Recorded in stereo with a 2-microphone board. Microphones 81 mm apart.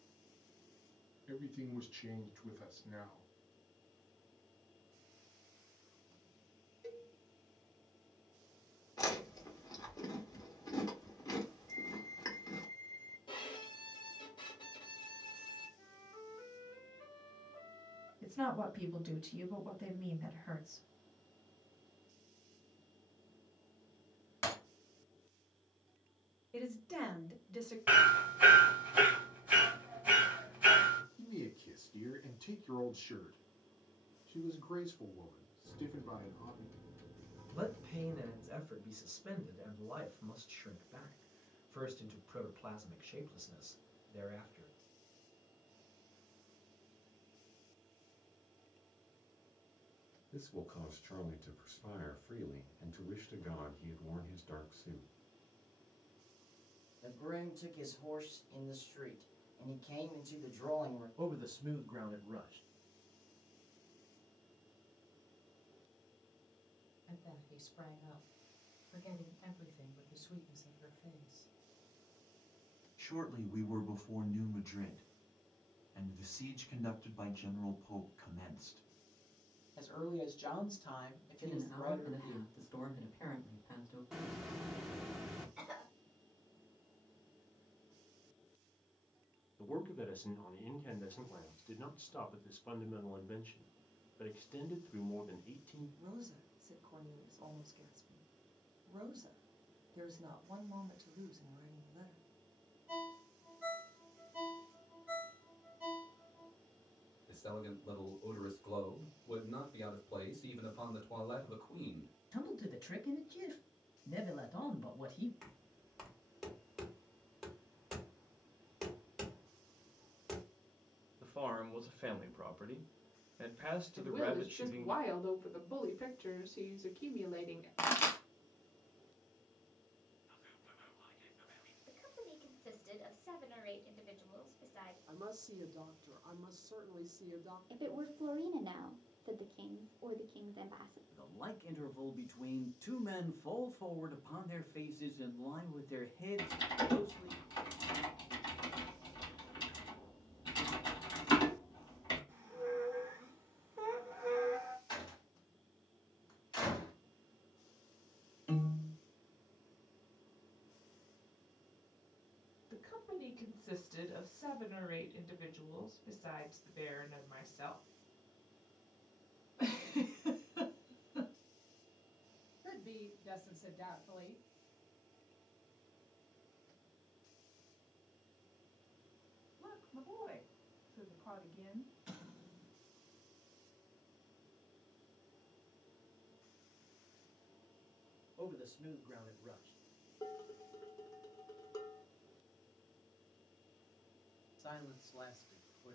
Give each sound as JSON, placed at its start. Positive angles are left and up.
{"t": 1.3, "sound": "a man speaking", "side_deg": -5, "distance_m": 1.4}
{"t": 6.8, "sound": "a cowbell", "side_deg": 0, "distance_m": 0.8}
{"t": 9.0, "sound": "chewing", "side_deg": 50, "distance_m": 0.8}
{"t": 11.7, "sound": "a flute", "side_deg": 25, "distance_m": 1.0}
{"t": 13.3, "sound": "a violin", "side_deg": 75, "distance_m": 0.6}
{"t": 15.8, "sound": "a flute", "side_deg": 60, "distance_m": 1.3}
{"t": 18.2, "sound": "a woman speaking", "side_deg": -5, "distance_m": 1.4}
{"t": 24.4, "sound": "breaking glass", "side_deg": 35, "distance_m": 1.2}
{"t": 26.5, "sound": "a woman speaking", "side_deg": 5, "distance_m": 1.1}
{"t": 27.9, "sound": "hammering", "side_deg": -20, "distance_m": 0.9}
{"t": 31.2, "sound": "a man speaking", "side_deg": 60, "distance_m": 1.5}
{"t": 35.6, "sound": "a microwave", "side_deg": -30, "distance_m": 0.6}
{"t": 37.5, "sound": "a man speaking", "side_deg": -10, "distance_m": 1.3}
{"t": 50.3, "sound": "a man speaking", "side_deg": 30, "distance_m": 1.1}
{"t": 57.0, "sound": "a man speaking", "side_deg": 45, "distance_m": 1.5}
{"t": 61.2, "sound": "a man speaking", "side_deg": -45, "distance_m": 1.0}
{"t": 67.1, "sound": "a woman speaking", "side_deg": 55, "distance_m": 1.4}
{"t": 73.0, "sound": "a man speaking", "side_deg": 40, "distance_m": 1.3}
{"t": 79.8, "sound": "a woman speaking", "side_deg": 70, "distance_m": 1.0}
{"t": 81.4, "sound": "a man speaking", "side_deg": 40, "distance_m": 1.2}
{"t": 84.1, "sound": "a hiss", "side_deg": -5, "distance_m": 0.7}
{"t": 85.6, "sound": "a cough", "side_deg": -15, "distance_m": 1.2}
{"t": 89.6, "sound": "a man speaking", "side_deg": 20, "distance_m": 0.7}
{"t": 96.0, "sound": "a woman speaking", "side_deg": -60, "distance_m": 0.7}
{"t": 102.9, "sound": "a ringtone", "side_deg": -5, "distance_m": 1.2}
{"t": 107.3, "sound": "a man speaking", "side_deg": 45, "distance_m": 1.3}
{"t": 112.3, "sound": "a man speaking", "side_deg": 50, "distance_m": 1.6}
{"t": 115.4, "sound": "knocking", "side_deg": 0, "distance_m": 1.0}
{"t": 121.2, "sound": "a man speaking", "side_deg": -15, "distance_m": 0.5}
{"t": 124.0, "sound": "a woman speaking", "side_deg": 20, "distance_m": 1.1}
{"t": 127.8, "sound": "a pop", "side_deg": 30, "distance_m": 0.5}
{"t": 130.3, "sound": "whispering", "side_deg": 10, "distance_m": 0.7}
{"t": 131.9, "sound": "a woman speaking", "side_deg": 25, "distance_m": 0.8}
{"t": 135.1, "sound": "a woman speaking", "side_deg": -55, "distance_m": 0.5}
{"t": 137.7, "sound": "a woman speaking", "side_deg": -75, "distance_m": 0.5}
{"t": 141.1, "sound": "a man speaking", "side_deg": 35, "distance_m": 0.6}
{"t": 146.4, "sound": "typing on a keyboard", "side_deg": 70, "distance_m": 1.2}
{"t": 152.3, "sound": "a squeak", "side_deg": -25, "distance_m": 0.7}
{"t": 154.9, "sound": "a door slam", "side_deg": 65, "distance_m": 1.3}
{"t": 158.5, "sound": "a piano", "side_deg": 25, "distance_m": 0.7}
{"t": 162.7, "sound": "a woman speaking", "side_deg": 55, "distance_m": 1.5}
{"t": 169.6, "sound": "a giggle", "side_deg": 55, "distance_m": 1.6}
{"t": 172.6, "sound": "a woman speaking", "side_deg": 55, "distance_m": 0.8}
{"t": 179.6, "sound": "a woman speaking", "side_deg": 5, "distance_m": 0.8}
{"t": 182.1, "sound": "an explosion", "side_deg": -5, "distance_m": 1.5}
{"t": 188.4, "sound": "a man speaking", "side_deg": -20, "distance_m": 1.1}
{"t": 190.2, "sound": "dishes clattering", "side_deg": 50, "distance_m": 0.7}
{"t": 194.6, "sound": "a man speaking", "side_deg": 50, "distance_m": 0.8}